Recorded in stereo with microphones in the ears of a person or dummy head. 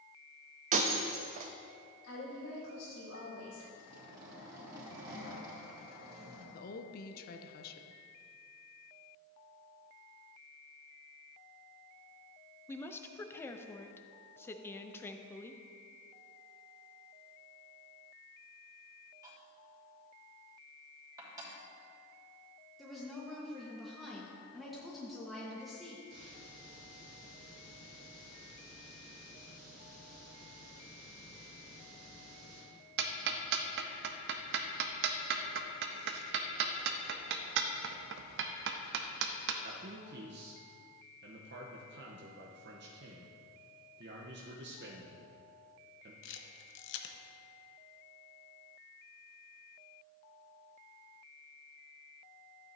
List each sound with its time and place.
0.7 s breaking glass: 40° right (ahead or behind), 0.6 m
2.0 s a woman speaking: 70° left (ahead or behind), 3 m
3.7 s a zipper: 20° right (ahead or behind), 3 m
6.5 s a woman speaking: 45° left (ahead or behind), 0.6 m
12.7 s a woman speaking: 10° left (ahead or behind), 0.6 m
19.2 s cutlery clinking: 20° right (ahead or behind), 3 m
22.8 s a woman speaking: centre (ahead or behind), 1.1 m
26.1 s a hiss: 60° right (ahead or behind), 3.5 m
33.0 s ticking: 65° right (ahead or behind), 0.6 m
39.6 s a man speaking: 50° right (ahead or behind), 0.8 m
46.2 s a camera shutter: 60° left (ahead or behind), 0.8 m